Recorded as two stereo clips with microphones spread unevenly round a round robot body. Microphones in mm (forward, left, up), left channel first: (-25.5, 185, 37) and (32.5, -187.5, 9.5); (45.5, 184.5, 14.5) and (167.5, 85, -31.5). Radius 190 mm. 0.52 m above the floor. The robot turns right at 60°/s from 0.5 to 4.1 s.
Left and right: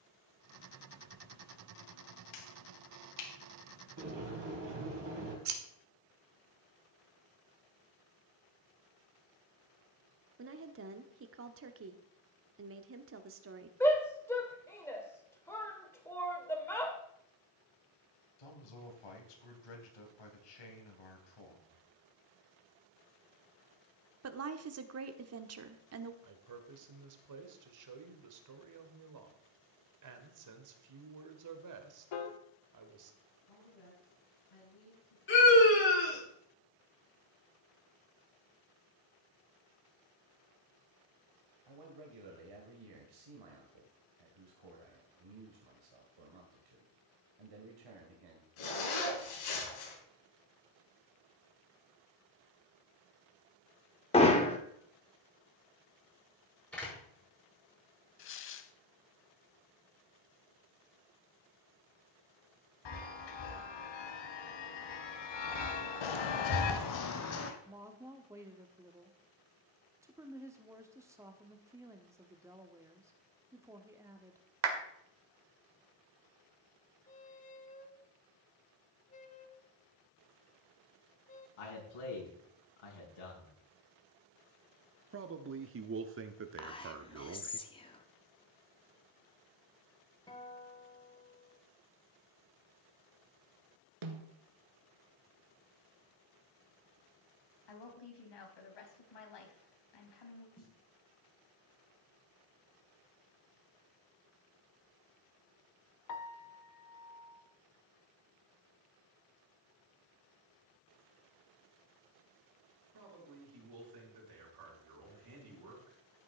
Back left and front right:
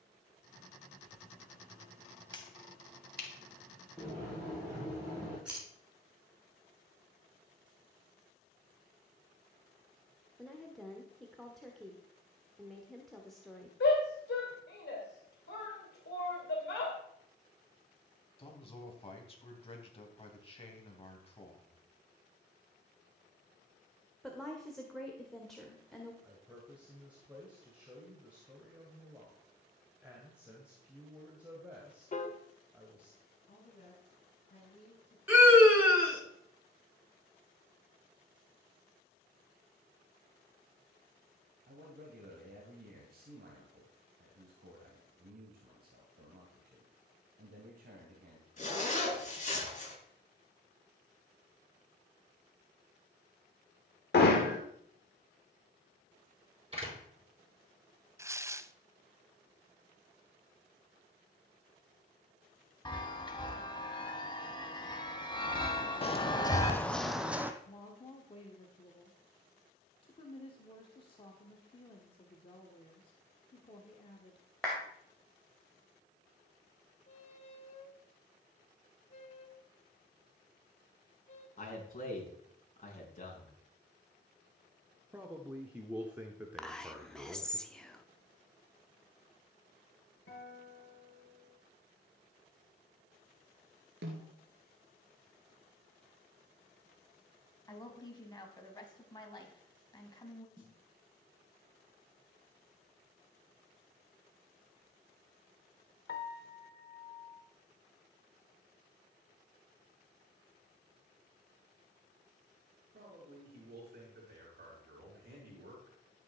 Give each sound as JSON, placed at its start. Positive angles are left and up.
{"t": 2.3, "sound": "a finger snap", "azimuth_deg": 75, "distance_m": 3.0}
{"t": 4.0, "sound": "boiling", "azimuth_deg": -130, "distance_m": 4.5}
{"t": 5.5, "sound": "scissors", "azimuth_deg": -115, "distance_m": 1.7}
{"t": 10.4, "sound": "a woman speaking", "azimuth_deg": -115, "distance_m": 1.0}
{"t": 13.8, "sound": "a shout", "azimuth_deg": -175, "distance_m": 2.0}
{"t": 18.4, "sound": "a man speaking", "azimuth_deg": 80, "distance_m": 4.0}
{"t": 24.2, "sound": "a woman speaking", "azimuth_deg": -120, "distance_m": 1.0}
{"t": 26.2, "sound": "a man speaking", "azimuth_deg": -115, "distance_m": 1.7}
{"t": 32.1, "sound": "a piano", "azimuth_deg": 90, "distance_m": 1.3}
{"t": 33.5, "sound": "a woman speaking", "azimuth_deg": 100, "distance_m": 7.0}
{"t": 35.3, "sound": "a scream", "azimuth_deg": 40, "distance_m": 7.0}
{"t": 41.7, "sound": "a man speaking", "azimuth_deg": -60, "distance_m": 2.0}
{"t": 48.6, "sound": "a zipper", "azimuth_deg": 100, "distance_m": 7.5}
{"t": 54.1, "sound": "hammering", "azimuth_deg": 175, "distance_m": 1.5}
{"t": 56.7, "sound": "a door slam", "azimuth_deg": 10, "distance_m": 6.0}
{"t": 58.2, "sound": "tearing paper", "azimuth_deg": 40, "distance_m": 0.7}
{"t": 62.9, "sound": "a chime", "azimuth_deg": 75, "distance_m": 2.0}
{"t": 66.0, "sound": "footsteps", "azimuth_deg": 100, "distance_m": 1.4}
{"t": 67.7, "sound": "a woman speaking", "azimuth_deg": -150, "distance_m": 1.2}
{"t": 74.6, "sound": "a clap", "azimuth_deg": -125, "distance_m": 1.9}
{"t": 77.1, "sound": "a squeak", "azimuth_deg": 165, "distance_m": 0.6}
{"t": 81.6, "sound": "a man speaking", "azimuth_deg": 100, "distance_m": 4.5}
{"t": 85.1, "sound": "a man speaking", "azimuth_deg": -90, "distance_m": 0.7}
{"t": 86.6, "sound": "whispering", "azimuth_deg": 30, "distance_m": 1.1}
{"t": 90.3, "sound": "a guitar", "azimuth_deg": 180, "distance_m": 2.5}
{"t": 94.0, "sound": "a snare drum", "azimuth_deg": -65, "distance_m": 1.7}
{"t": 97.7, "sound": "a woman speaking", "azimuth_deg": 75, "distance_m": 3.5}
{"t": 100.6, "sound": "a snare drum", "azimuth_deg": 20, "distance_m": 6.5}
{"t": 106.1, "sound": "a piano", "azimuth_deg": 140, "distance_m": 1.2}
{"t": 112.9, "sound": "a man speaking", "azimuth_deg": -50, "distance_m": 6.0}